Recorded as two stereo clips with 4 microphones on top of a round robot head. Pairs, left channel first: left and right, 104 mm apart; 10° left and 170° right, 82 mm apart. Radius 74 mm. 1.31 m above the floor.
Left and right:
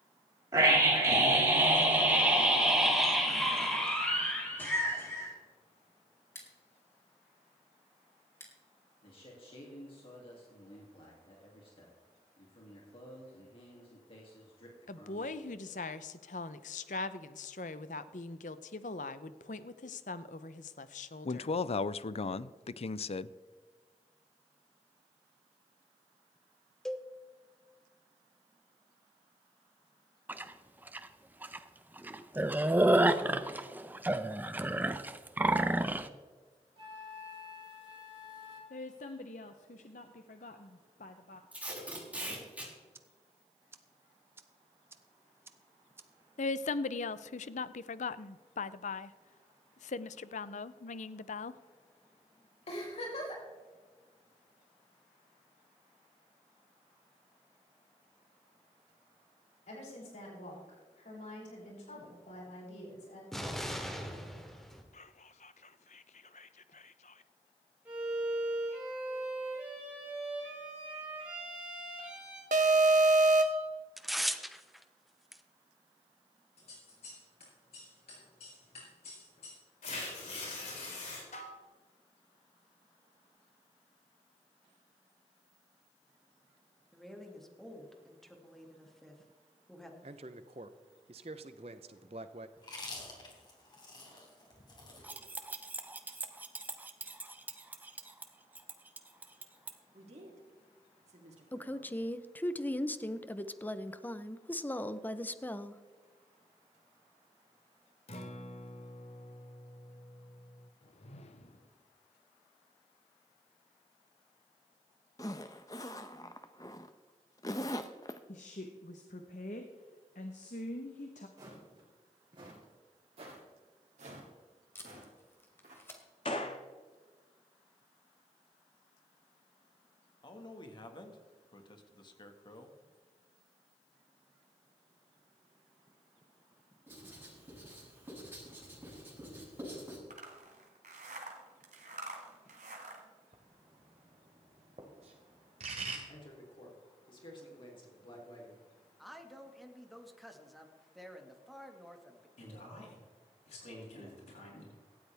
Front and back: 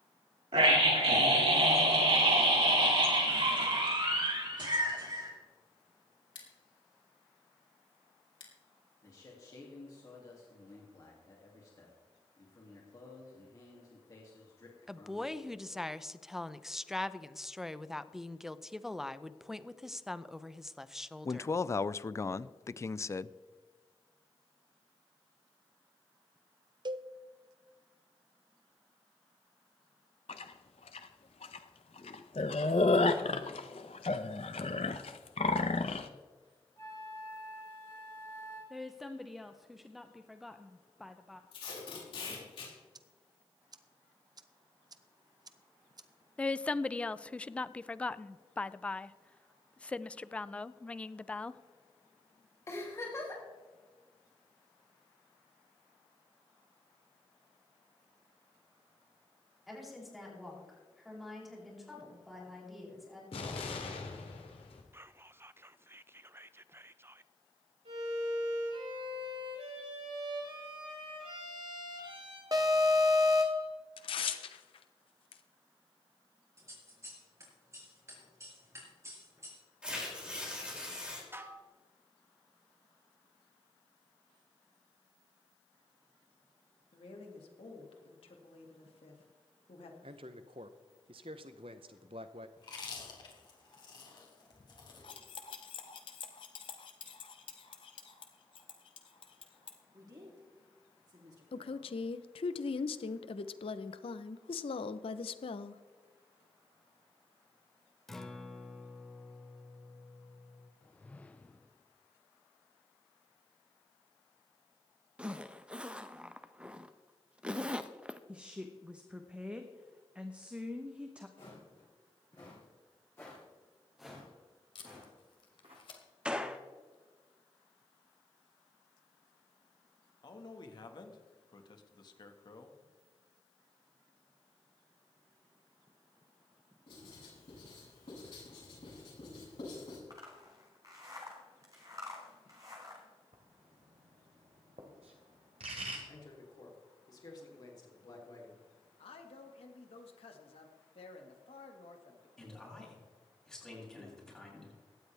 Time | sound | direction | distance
0.5 | a scream | 150° right | 4.5 m
6.3 | scissors | 25° left | 4 m
9.0 | a man speaking | 55° left | 2.5 m
14.9 | a woman speaking | 105° left | 0.7 m
21.2 | a man speaking | 65° left | 0.5 m
26.9 | a cowbell | 175° left | 0.6 m
30.3 | chewing | 20° right | 0.6 m
36.8 | a flute | 50° right | 5 m
38.7 | a woman speaking | 100° left | 0.8 m
41.5 | tape being pulled | 15° right | 5.5 m
43.0 | ticking | 155° right | 0.7 m
46.4 | a woman speaking | 85° left | 0.6 m
52.7 | a giggle | 65° left | 4.5 m
59.7 | a woman speaking | 100° left | 7.5 m
63.3 | an explosion | 5° left | 1.9 m
64.9 | whispering | 125° left | 0.6 m
67.8 | a violin | 170° right | 5.5 m
72.5 | an alarm | 105° right | 1.0 m
74.0 | tearing paper | straight ahead | 1.1 m
76.6 | scissors | 135° left | 5.5 m
79.8 | tearing paper | 110° left | 6.5 m
81.3 | dishes clattering | 125° left | 1.4 m
86.9 | a woman speaking | 5° left | 2.5 m
90.0 | a man speaking | 135° right | 0.8 m
92.6 | chewing | 40° left | 3.5 m
95.0 | cutlery clinking | 20° right | 0.8 m
99.9 | a woman speaking | 120° right | 3.5 m
101.5 | a woman speaking | 15° left | 0.8 m
108.1 | a guitar | 90° left | 1.3 m
110.8 | a whoosh | 80° left | 1.0 m
115.2 | a zipper | 125° left | 0.5 m
118.3 | a woman speaking | 110° left | 1.1 m
121.4 | footsteps | 35° right | 5.5 m
124.8 | tape being pulled | 20° left | 2 m
126.2 | a gunshot | 115° left | 0.9 m
130.2 | a man speaking | 45° left | 1.8 m
136.9 | writing | 20° right | 8 m
140.1 | a zipper | 105° right | 2.0 m
143.3 | writing | 135° right | 2 m
146.1 | a man speaking | 45° left | 3.5 m
149.0 | a man speaking | straight ahead | 1.8 m
152.4 | a man speaking | 90° left | 8 m